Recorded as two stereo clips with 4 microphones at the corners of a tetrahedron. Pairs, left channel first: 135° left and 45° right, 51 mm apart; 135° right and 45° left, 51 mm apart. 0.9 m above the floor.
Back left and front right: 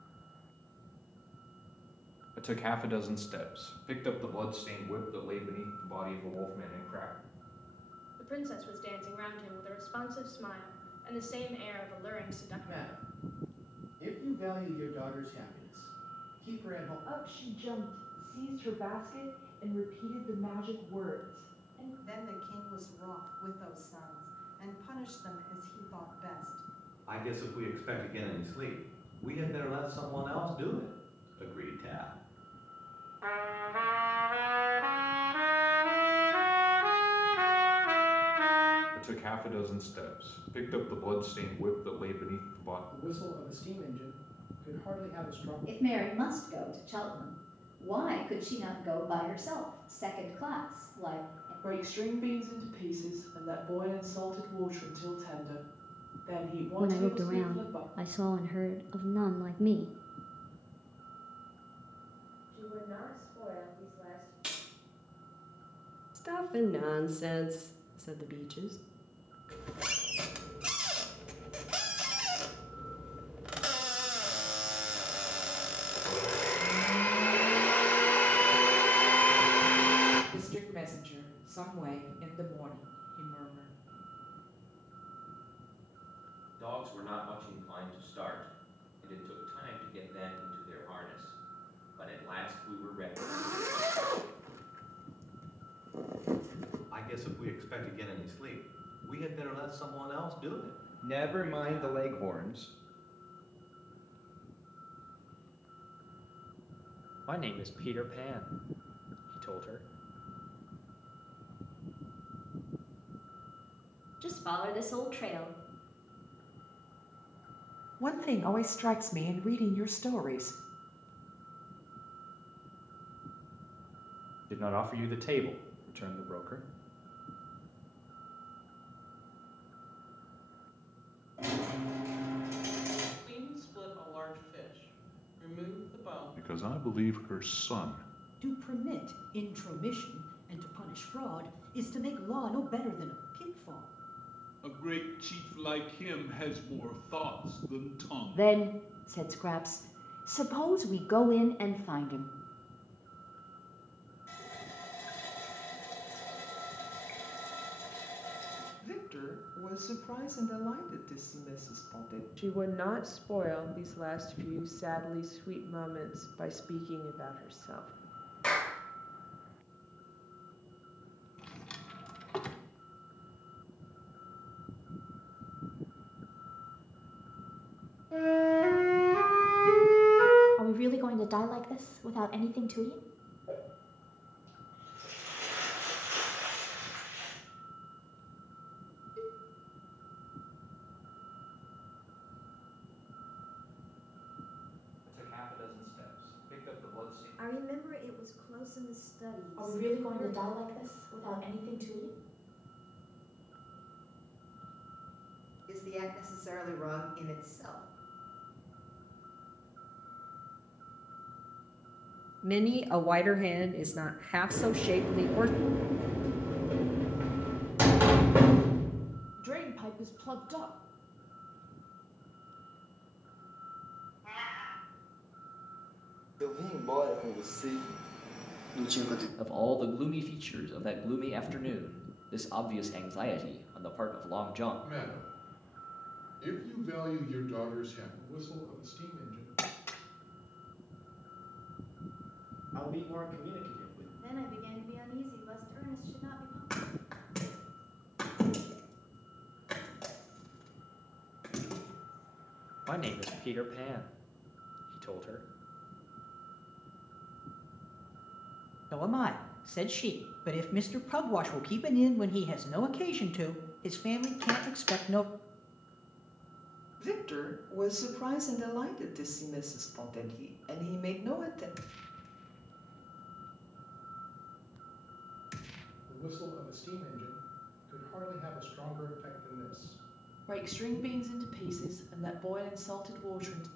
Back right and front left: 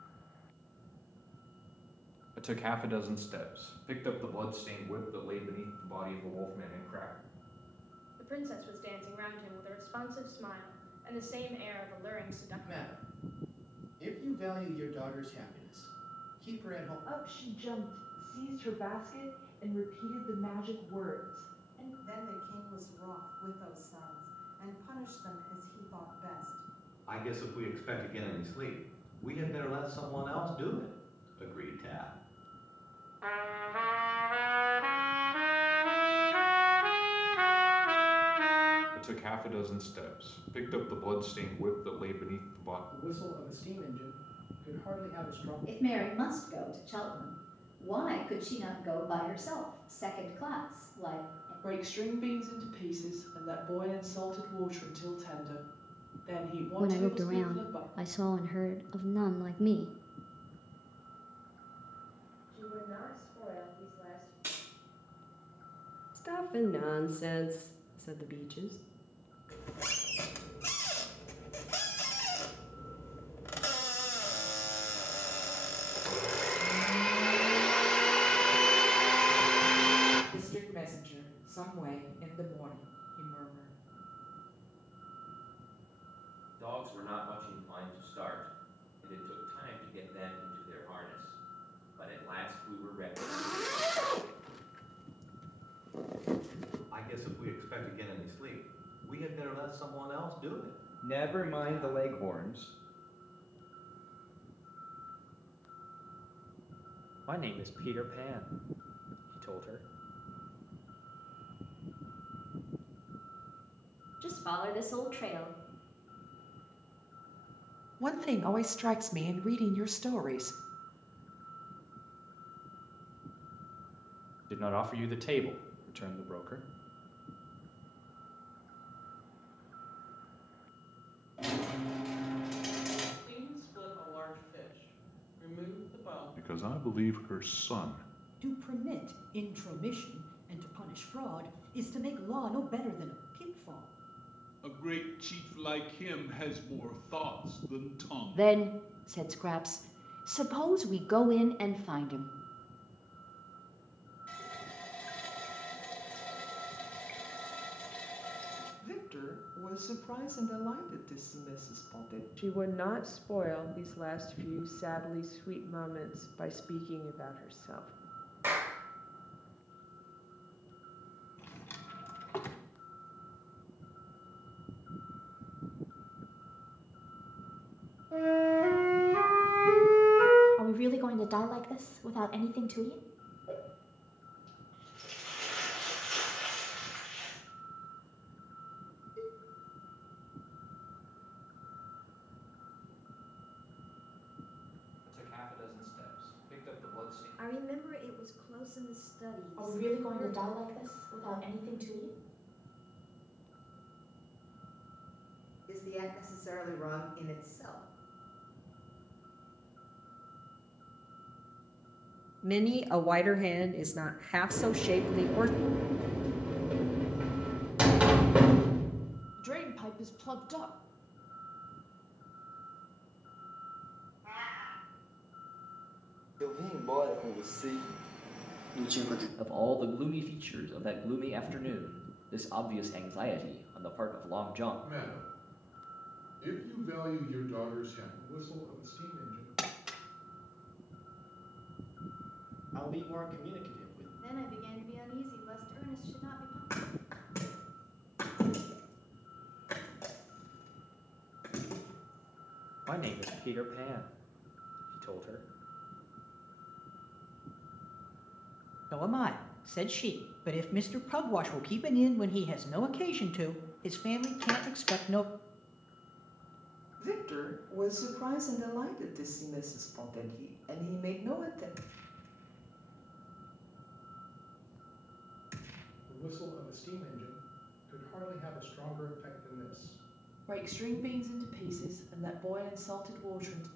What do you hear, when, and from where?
2.4 s a man speaking: 110° left, 0.9 m; by 7.1 s 5° left, 3.5 m
8.2 s a woman speaking: 60° left, 2.5 m
12.6 s a man speaking: 40° right, 4.5 m
17.1 s a woman speaking: 75° right, 2.5 m
22.0 s a woman speaking: 55° left, 3.5 m
27.1 s a man speaking: 80° right, 3.5 m
33.2 s a trumpet: 15° right, 0.8 m
39.0 s a man speaking: 155° left, 1.2 m
42.9 s a man speaking: 10° left, 5 m
45.6 s a woman speaking: 70° right, 1.9 m
51.6 s a woman speaking: 40° right, 3.5 m
56.8 s a woman speaking: 35° right, 0.6 m
62.5 s a woman speaking: 75° right, 3.5 m
64.4 s keys jangling: 25° left, 2 m
66.2 s a woman speaking: 110° right, 0.7 m
69.5 s a squeak: 110° right, 0.8 m
76.0 s a blender: 160° left, 0.7 m
80.3 s a woman speaking: 115° right, 1.5 m
86.6 s a man speaking: 25° left, 5.5 m
93.2 s a zipper: 45° right, 0.5 m
96.9 s a man speaking: 40° left, 2.0 m
101.0 s a man speaking: 120° right, 0.6 m
107.3 s a man speaking: 70° left, 0.7 m
114.2 s a woman speaking: 165° right, 1.4 m
118.0 s a woman speaking: 125° left, 0.7 m
124.5 s a man speaking: 45° right, 0.8 m
131.4 s a squeak: 40° right, 1.2 m
133.2 s a woman speaking: 135° right, 2.5 m
136.4 s a man speaking: 175° right, 0.5 m
138.4 s a man speaking: 80° left, 1.0 m
144.6 s a man speaking: 170° left, 0.9 m
148.3 s a woman speaking: 115° left, 0.6 m
154.3 s a running tap: 165° left, 0.9 m
158.8 s a woman speaking: 175° left, 1.1 m
162.4 s a woman speaking: 110° right, 0.6 m
168.4 s a clap: 65° left, 2 m
171.4 s a drawer: 155° right, 0.6 m
178.1 s a flute: 40° left, 2.5 m
180.6 s a woman speaking: straight behind, 0.7 m
183.5 s crumpling: 55° right, 4.5 m
189.2 s a cowbell: 160° right, 1.9 m
195.1 s a man speaking: 60° right, 5 m
197.4 s a woman speaking: 10° right, 1.3 m
199.6 s a woman speaking: 10° right, 3.5 m
205.7 s a man speaking: 125° right, 2.5 m
212.4 s a woman speaking: 10° right, 0.5 m
214.5 s a sliding door: 15° right, 1.8 m
219.4 s a woman speaking: 60° right, 0.9 m
224.2 s a cat meowing: 60° left, 3.5 m
226.4 s a man speaking: 15° left, 0.8 m
229.4 s a man speaking: 55° left, 0.9 m
234.8 s a man speaking: 40° left, 3 m
238.2 s a man speaking: 25° left, 3.5 m
239.6 s crumpling: 120° left, 1.2 m
242.7 s a man speaking: 35° right, 3 m
244.2 s a woman speaking: 70° right, 2 m
246.7 s a thud: 145° right, 1.6 m
252.9 s a man speaking: 55° left, 0.8 m
258.9 s a man speaking: straight behind, 0.7 m
264.2 s crushing: 65° right, 0.9 m
267.0 s a woman speaking: 35° left, 1.8 m
271.8 s a gunshot: 40° left, 0.5 m
276.1 s a man speaking: 95° right, 3 m
280.5 s a woman speaking: 35° left, 1.5 m